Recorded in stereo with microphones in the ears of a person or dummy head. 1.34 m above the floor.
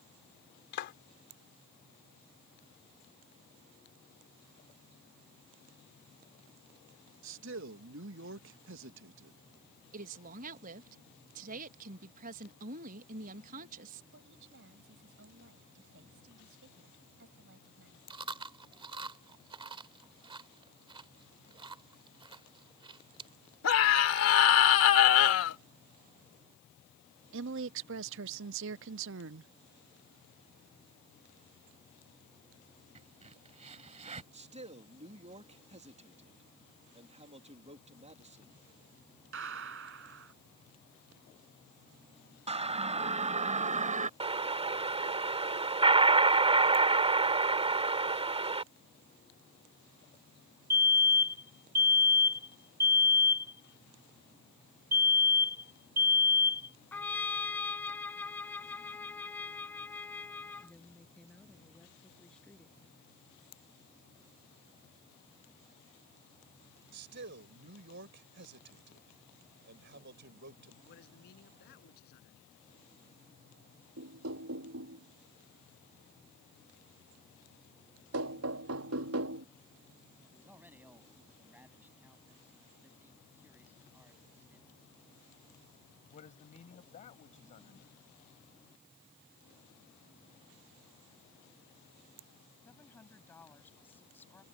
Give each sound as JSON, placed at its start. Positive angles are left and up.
{"t": 0.7, "sound": "a clap", "side_deg": 60}
{"t": 7.2, "sound": "a man speaking", "side_deg": -70}
{"t": 9.9, "sound": "a woman speaking", "side_deg": -45}
{"t": 14.1, "sound": "a woman speaking", "side_deg": -65}
{"t": 18.1, "sound": "chewing", "side_deg": -25}
{"t": 23.6, "sound": "a scream", "side_deg": 90}
{"t": 27.3, "sound": "a woman speaking", "side_deg": -70}
{"t": 33.0, "sound": "a crack", "side_deg": -35}
{"t": 34.3, "sound": "a man speaking", "side_deg": -35}
{"t": 39.3, "sound": "a gunshot", "side_deg": -70}
{"t": 42.5, "sound": "a siren", "side_deg": -35}
{"t": 44.2, "sound": "an explosion", "side_deg": -30}
{"t": 50.7, "sound": "a fire alarm", "side_deg": -50}
{"t": 56.9, "sound": "a trumpet", "side_deg": 10}
{"t": 60.6, "sound": "a woman speaking", "side_deg": 5}
{"t": 66.9, "sound": "a man speaking", "side_deg": -60}
{"t": 70.8, "sound": "a man speaking", "side_deg": 65}
{"t": 74.0, "sound": "knocking", "side_deg": -85}
{"t": 80.3, "sound": "a man speaking", "side_deg": -5}
{"t": 86.1, "sound": "a man speaking", "side_deg": 40}
{"t": 92.7, "sound": "a woman speaking", "side_deg": 10}